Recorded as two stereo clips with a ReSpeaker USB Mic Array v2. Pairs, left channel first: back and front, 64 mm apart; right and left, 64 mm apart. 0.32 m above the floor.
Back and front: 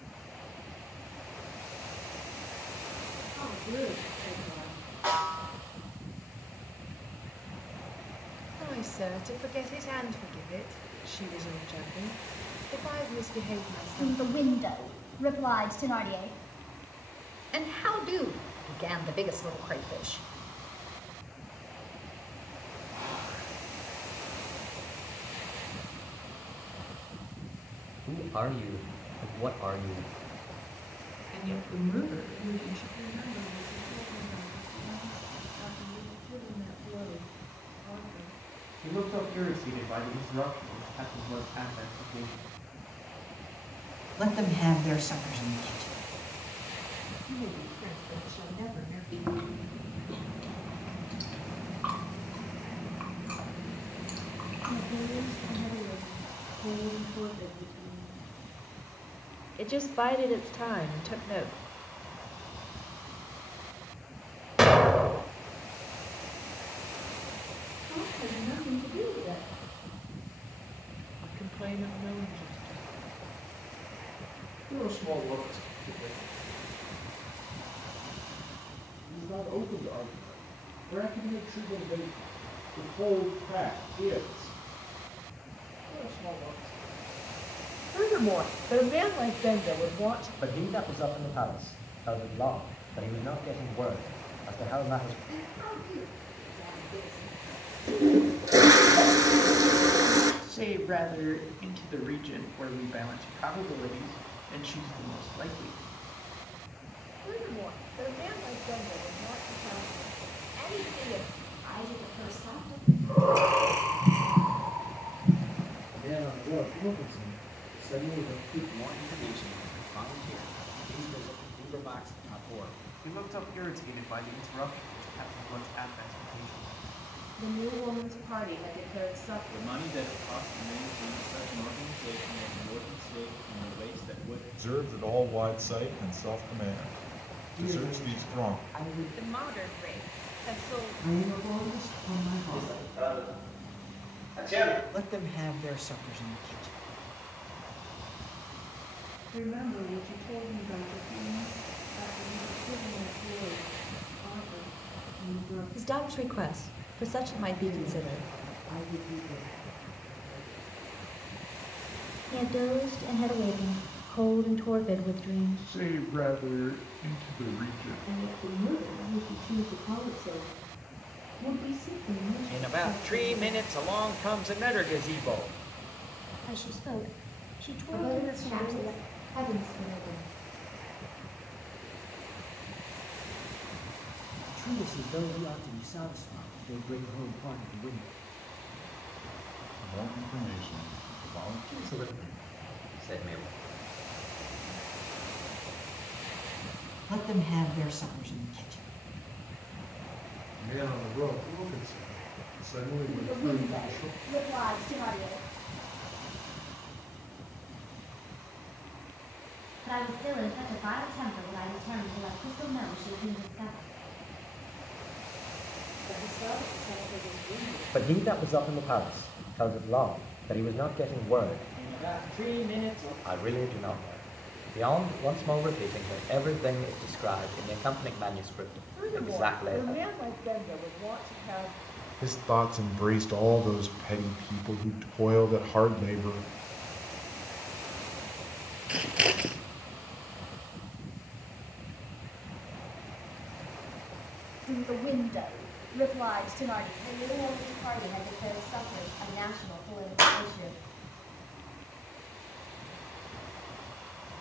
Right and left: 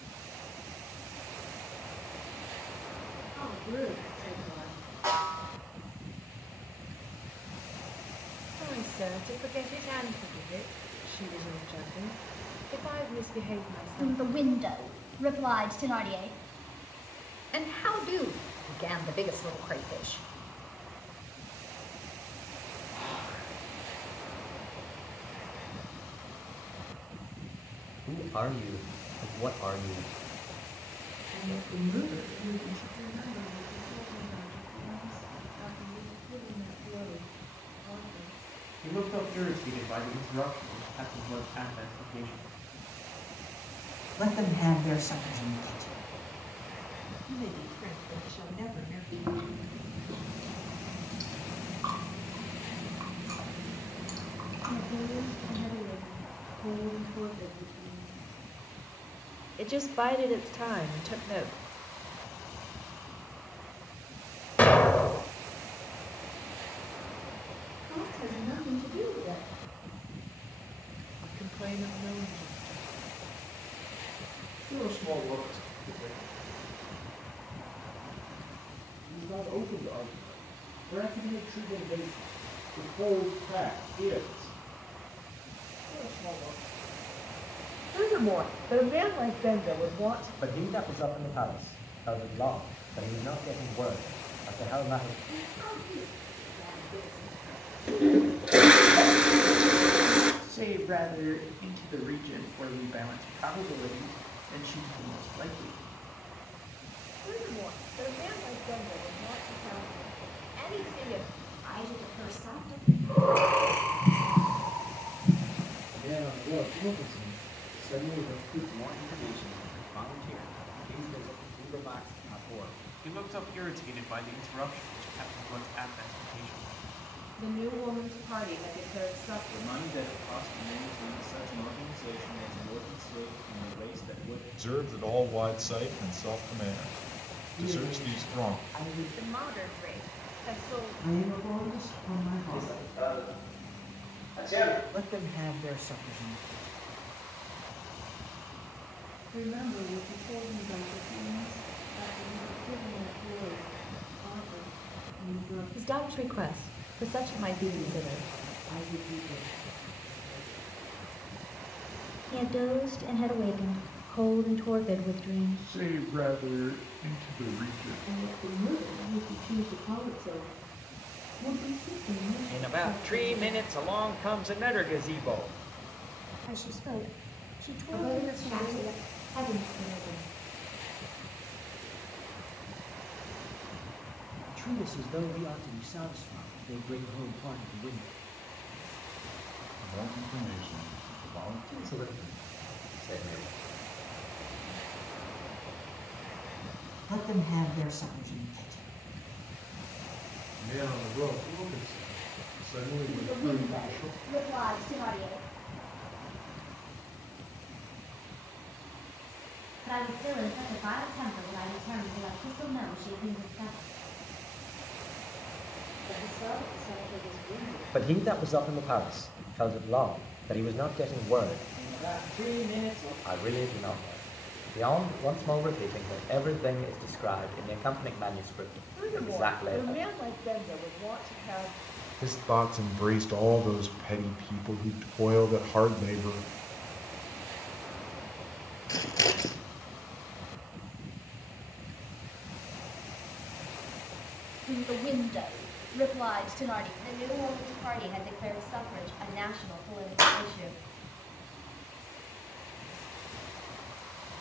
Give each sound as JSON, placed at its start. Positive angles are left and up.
{"t": 3.4, "sound": "a woman speaking", "azimuth_deg": -10, "distance_m": 4.5}
{"t": 5.0, "sound": "a snare drum", "azimuth_deg": 50, "distance_m": 3.0}
{"t": 8.6, "sound": "a woman speaking", "azimuth_deg": 75, "distance_m": 0.9}
{"t": 14.0, "sound": "a woman speaking", "azimuth_deg": 155, "distance_m": 1.9}
{"t": 17.5, "sound": "a woman speaking", "azimuth_deg": -55, "distance_m": 1.0}
{"t": 22.9, "sound": "whispering", "azimuth_deg": -5, "distance_m": 3.0}
{"t": 28.1, "sound": "a man speaking", "azimuth_deg": -40, "distance_m": 1.0}
{"t": 31.3, "sound": "a woman speaking", "azimuth_deg": 95, "distance_m": 2.5}
{"t": 33.0, "sound": "a woman speaking", "azimuth_deg": 50, "distance_m": 4.5}
{"t": 38.8, "sound": "a man speaking", "azimuth_deg": -10, "distance_m": 2.0}
{"t": 44.2, "sound": "a man speaking", "azimuth_deg": -95, "distance_m": 2.0}
{"t": 47.3, "sound": "a woman speaking", "azimuth_deg": -15, "distance_m": 3.0}
{"t": 49.1, "sound": "chewing", "azimuth_deg": 70, "distance_m": 2.0}
{"t": 54.7, "sound": "a woman speaking", "azimuth_deg": 40, "distance_m": 3.0}
{"t": 59.6, "sound": "a woman speaking", "azimuth_deg": 155, "distance_m": 0.9}
{"t": 64.6, "sound": "an explosion", "azimuth_deg": -75, "distance_m": 0.7}
{"t": 67.8, "sound": "a woman speaking", "azimuth_deg": 50, "distance_m": 6.5}
{"t": 71.2, "sound": "a woman speaking", "azimuth_deg": 30, "distance_m": 0.9}
{"t": 74.7, "sound": "a man speaking", "azimuth_deg": 25, "distance_m": 7.0}
{"t": 79.1, "sound": "a man speaking", "azimuth_deg": 45, "distance_m": 4.5}
{"t": 85.9, "sound": "a man speaking", "azimuth_deg": 15, "distance_m": 6.0}
{"t": 87.9, "sound": "a woman speaking", "azimuth_deg": 85, "distance_m": 1.0}
{"t": 90.4, "sound": "a man speaking", "azimuth_deg": -125, "distance_m": 1.7}
{"t": 95.3, "sound": "a woman speaking", "azimuth_deg": 30, "distance_m": 4.0}
{"t": 97.9, "sound": "a toilet flushing", "azimuth_deg": 20, "distance_m": 1.2}
{"t": 100.4, "sound": "a man speaking", "azimuth_deg": 80, "distance_m": 2.5}
{"t": 107.2, "sound": "a woman speaking", "azimuth_deg": 40, "distance_m": 1.6}
{"t": 111.5, "sound": "a woman speaking", "azimuth_deg": 5, "distance_m": 4.0}
{"t": 112.9, "sound": "breathing", "azimuth_deg": -30, "distance_m": 3.0}
{"t": 115.9, "sound": "a man speaking", "azimuth_deg": 55, "distance_m": 6.5}
{"t": 118.7, "sound": "a man speaking", "azimuth_deg": -90, "distance_m": 1.6}
{"t": 123.0, "sound": "a man speaking", "azimuth_deg": 180, "distance_m": 1.8}
{"t": 127.4, "sound": "a woman speaking", "azimuth_deg": 30, "distance_m": 2.5}
{"t": 129.5, "sound": "a man speaking", "azimuth_deg": -60, "distance_m": 3.0}
{"t": 134.6, "sound": "a man speaking", "azimuth_deg": 15, "distance_m": 1.1}
{"t": 137.6, "sound": "a woman speaking", "azimuth_deg": -95, "distance_m": 2.5}
{"t": 139.2, "sound": "a woman speaking", "azimuth_deg": 100, "distance_m": 0.9}
{"t": 141.0, "sound": "a woman speaking", "azimuth_deg": -35, "distance_m": 3.0}
{"t": 142.5, "sound": "running footsteps", "azimuth_deg": -40, "distance_m": 2.0}
{"t": 144.9, "sound": "a man speaking", "azimuth_deg": 90, "distance_m": 1.3}
{"t": 149.3, "sound": "a woman speaking", "azimuth_deg": 45, "distance_m": 5.0}
{"t": 155.8, "sound": "a woman speaking", "azimuth_deg": 95, "distance_m": 0.9}
{"t": 157.6, "sound": "a woman speaking", "azimuth_deg": -30, "distance_m": 3.0}
{"t": 162.3, "sound": "a woman speaking", "azimuth_deg": -140, "distance_m": 1.3}
{"t": 165.6, "sound": "a man speaking", "azimuth_deg": 120, "distance_m": 1.4}
{"t": 168.1, "sound": "a woman speaking", "azimuth_deg": 35, "distance_m": 6.0}
{"t": 172.5, "sound": "a man speaking", "azimuth_deg": 60, "distance_m": 0.8}
{"t": 176.5, "sound": "a woman speaking", "azimuth_deg": 115, "distance_m": 1.7}
{"t": 177.9, "sound": "a woman speaking", "azimuth_deg": 15, "distance_m": 4.0}
{"t": 184.5, "sound": "a man speaking", "azimuth_deg": 175, "distance_m": 1.5}
{"t": 189.8, "sound": "a man speaking", "azimuth_deg": 125, "distance_m": 1.1}
{"t": 191.7, "sound": "a man speaking", "azimuth_deg": -75, "distance_m": 2.5}
{"t": 194.4, "sound": "a splash", "azimuth_deg": 50, "distance_m": 6.5}
{"t": 197.1, "sound": "a man speaking", "azimuth_deg": -80, "distance_m": 3.0}
{"t": 200.6, "sound": "a man speaking", "azimuth_deg": 35, "distance_m": 3.0}
{"t": 203.1, "sound": "a woman speaking", "azimuth_deg": 35, "distance_m": 6.5}
{"t": 209.9, "sound": "a woman speaking", "azimuth_deg": 40, "distance_m": 2.5}
{"t": 216.1, "sound": "a woman speaking", "azimuth_deg": 35, "distance_m": 7.5}
{"t": 217.9, "sound": "a man speaking", "azimuth_deg": -170, "distance_m": 1.1}
{"t": 221.8, "sound": "a man speaking", "azimuth_deg": 55, "distance_m": 7.5}
{"t": 223.2, "sound": "a man speaking", "azimuth_deg": -60, "distance_m": 1.3}
{"t": 229.0, "sound": "a woman speaking", "azimuth_deg": -10, "distance_m": 1.1}
{"t": 232.2, "sound": "a man speaking", "azimuth_deg": 50, "distance_m": 1.0}
{"t": 238.9, "sound": "scissors", "azimuth_deg": -70, "distance_m": 0.8}
{"t": 244.7, "sound": "a woman speaking", "azimuth_deg": -15, "distance_m": 1.4}
{"t": 247.0, "sound": "a woman speaking", "azimuth_deg": 165, "distance_m": 2.5}
{"t": 250.2, "sound": "a clap", "azimuth_deg": 50, "distance_m": 5.5}